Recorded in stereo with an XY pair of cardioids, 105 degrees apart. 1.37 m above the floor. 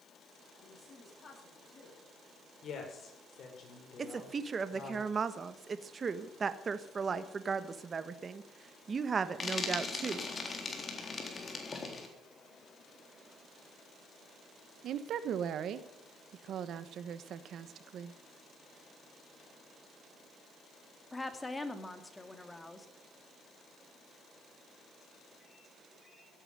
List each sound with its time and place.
0.6 s a woman speaking: 35° left, 8.5 m
2.6 s a woman speaking: 50° left, 6 m
4.0 s a woman speaking: 40° right, 1.3 m
9.4 s frying: 35° left, 3.5 m
14.8 s a woman speaking: 65° right, 1.3 m
21.1 s a woman speaking: 15° left, 2.5 m